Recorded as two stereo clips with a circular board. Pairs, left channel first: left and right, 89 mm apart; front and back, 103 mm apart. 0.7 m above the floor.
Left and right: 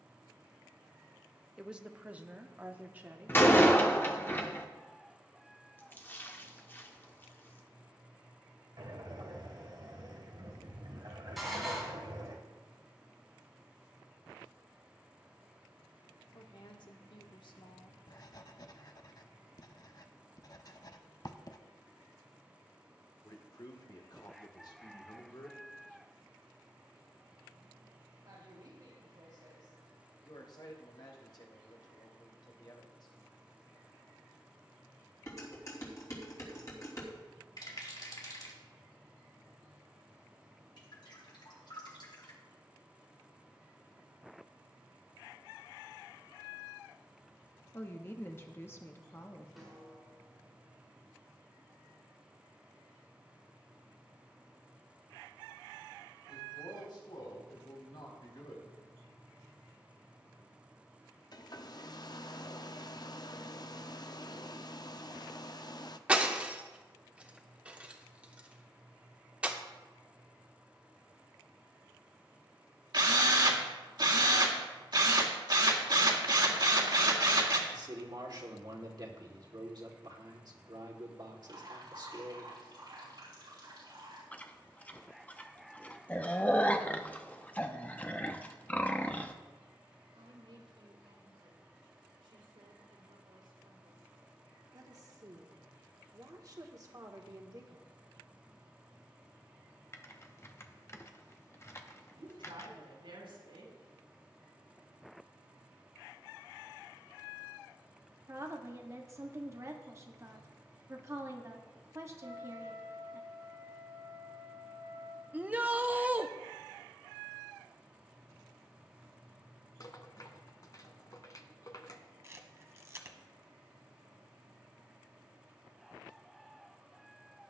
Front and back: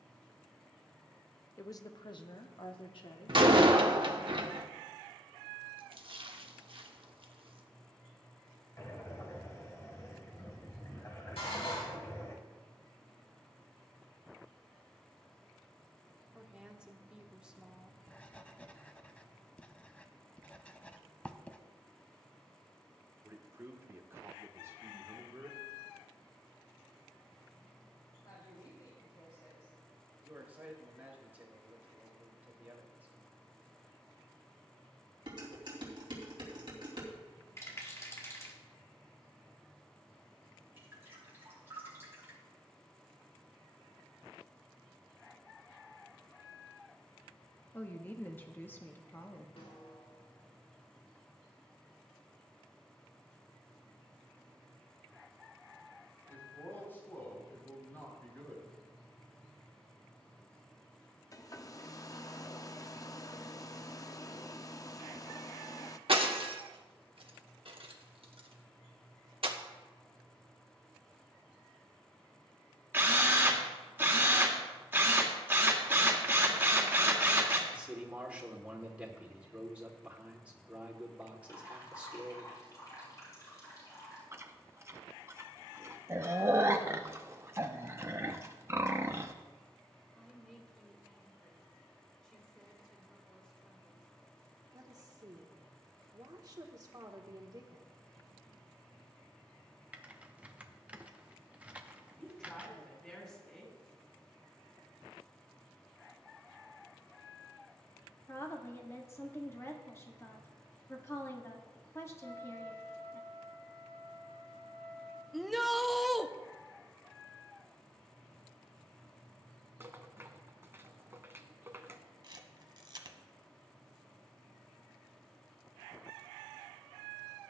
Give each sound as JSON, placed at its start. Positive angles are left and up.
{"t": 1.6, "sound": "a woman speaking", "azimuth_deg": -15, "distance_m": 0.5}
{"t": 3.3, "sound": "a door slam", "azimuth_deg": 150, "distance_m": 1.0}
{"t": 5.8, "sound": "a splash", "azimuth_deg": 155, "distance_m": 0.8}
{"t": 8.8, "sound": "breathing", "azimuth_deg": -60, "distance_m": 1.5}
{"t": 11.4, "sound": "dishes clattering", "azimuth_deg": 0, "distance_m": 4.0}
{"t": 16.3, "sound": "a woman speaking", "azimuth_deg": 100, "distance_m": 1.2}
{"t": 18.1, "sound": "writing", "azimuth_deg": 70, "distance_m": 0.7}
{"t": 23.2, "sound": "a man speaking", "azimuth_deg": 120, "distance_m": 1.5}
{"t": 28.2, "sound": "a woman speaking", "azimuth_deg": -45, "distance_m": 5.0}
{"t": 30.2, "sound": "a man speaking", "azimuth_deg": 110, "distance_m": 3.5}
{"t": 35.3, "sound": "dishes clattering", "azimuth_deg": 140, "distance_m": 3.0}
{"t": 37.6, "sound": "a rattle", "azimuth_deg": 55, "distance_m": 2.0}
{"t": 40.8, "sound": "dripping", "azimuth_deg": 115, "distance_m": 4.5}
{"t": 47.7, "sound": "a woman speaking", "azimuth_deg": 55, "distance_m": 0.9}
{"t": 49.6, "sound": "a snare drum", "azimuth_deg": 0, "distance_m": 5.0}
{"t": 56.3, "sound": "a man speaking", "azimuth_deg": 65, "distance_m": 4.0}
{"t": 61.3, "sound": "a hair dryer", "azimuth_deg": 50, "distance_m": 0.5}
{"t": 66.1, "sound": "breaking glass", "azimuth_deg": -165, "distance_m": 1.0}
{"t": 72.9, "sound": "a drill", "azimuth_deg": -115, "distance_m": 2.0}
{"t": 77.7, "sound": "a man speaking", "azimuth_deg": -105, "distance_m": 2.0}
{"t": 81.5, "sound": "dripping", "azimuth_deg": -55, "distance_m": 6.0}
{"t": 84.3, "sound": "chewing", "azimuth_deg": 145, "distance_m": 0.7}
{"t": 90.1, "sound": "a woman speaking", "azimuth_deg": -85, "distance_m": 3.5}
{"t": 94.7, "sound": "a woman speaking", "azimuth_deg": -135, "distance_m": 1.4}
{"t": 99.9, "sound": "typing on a keyboard", "azimuth_deg": 115, "distance_m": 0.8}
{"t": 102.2, "sound": "a woman speaking", "azimuth_deg": -80, "distance_m": 5.0}
{"t": 108.3, "sound": "a woman speaking", "azimuth_deg": -50, "distance_m": 1.4}
{"t": 112.2, "sound": "a trumpet", "azimuth_deg": -60, "distance_m": 2.5}
{"t": 115.3, "sound": "a shout", "azimuth_deg": -90, "distance_m": 0.6}
{"t": 119.8, "sound": "a rattle", "azimuth_deg": 120, "distance_m": 0.9}
{"t": 122.2, "sound": "a camera shutter", "azimuth_deg": -145, "distance_m": 1.0}